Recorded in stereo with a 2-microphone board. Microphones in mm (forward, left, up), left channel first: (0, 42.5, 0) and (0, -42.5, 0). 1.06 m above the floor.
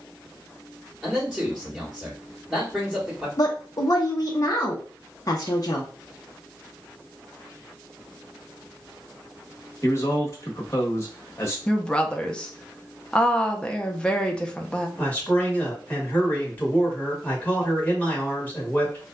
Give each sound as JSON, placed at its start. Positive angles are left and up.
{"t": 1.0, "sound": "a man speaking", "side_deg": -10, "distance_m": 1.2}
{"t": 3.4, "sound": "a woman speaking", "side_deg": 45, "distance_m": 0.6}
{"t": 9.8, "sound": "a man speaking", "side_deg": 35, "distance_m": 1.1}
{"t": 11.7, "sound": "a woman speaking", "side_deg": 10, "distance_m": 0.5}
{"t": 15.0, "sound": "a man speaking", "side_deg": 20, "distance_m": 1.4}